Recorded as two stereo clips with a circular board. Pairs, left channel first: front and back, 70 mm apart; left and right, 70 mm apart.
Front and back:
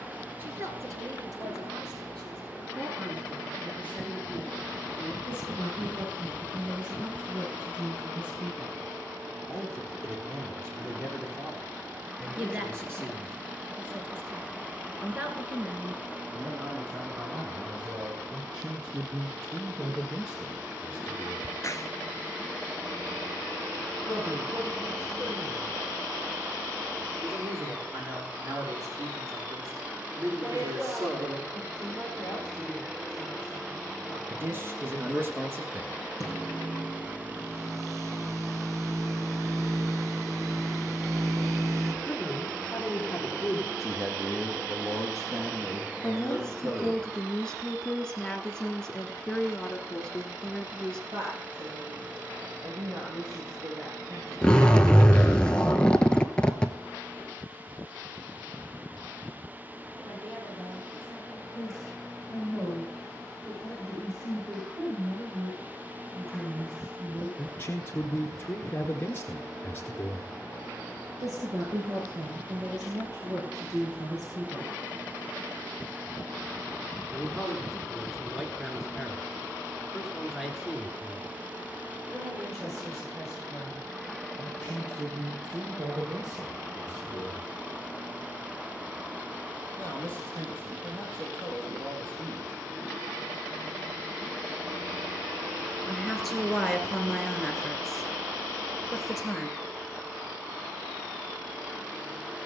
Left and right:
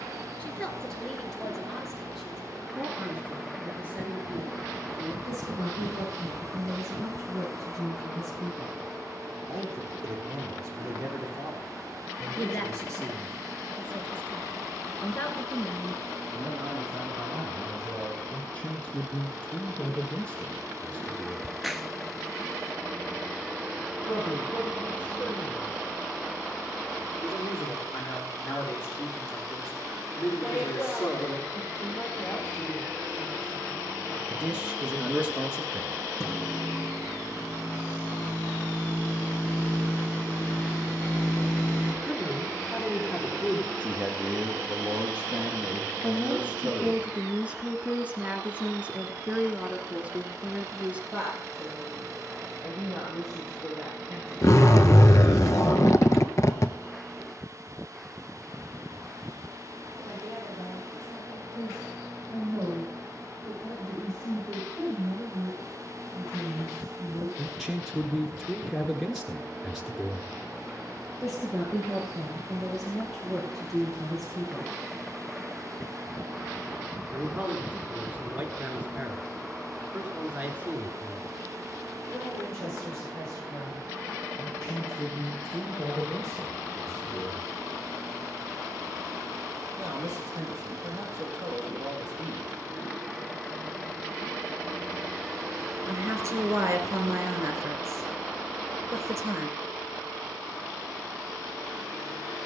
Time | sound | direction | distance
0.4 | a woman speaking | 150° left | 1.6 m
2.7 | a woman speaking | 130° right | 1.8 m
5.2 | a woman speaking | 125° right | 8.5 m
9.5 | a man speaking | 130° right | 3.5 m
12.4 | a woman speaking | 125° left | 1.8 m
16.3 | a man speaking | 125° right | 7 m
18.3 | a man speaking | 125° left | 1.6 m
21.4 | a crack | 5° right | 0.6 m
24.1 | a man speaking | 160° left | 4.5 m
27.2 | a man speaking | 140° left | 5.5 m
30.4 | a woman speaking | 125° left | 3.5 m
34.3 | a man speaking | 155° right | 1.6 m
36.2 | a microwave | 140° left | 2 m
42.0 | a woman speaking | 25° left | 1.6 m
43.8 | a man speaking | 150° right | 2.5 m
46.0 | a woman speaking | 60° right | 1.1 m
51.1 | a woman speaking | 170° right | 5.5 m
54.4 | a zipper | 70° left | 0.6 m
60.0 | a woman speaking | 135° right | 6.5 m
61.5 | a woman speaking | 130° right | 7 m
67.4 | a man speaking | straight ahead | 1.2 m
71.2 | a woman speaking | 175° right | 2 m
77.1 | a man speaking | 105° right | 1.6 m
82.1 | a woman speaking | 135° right | 8.5 m
84.4 | a man speaking | 175° left | 6 m
89.8 | a man speaking | 145° right | 3 m
95.9 | a woman speaking | 90° right | 1.5 m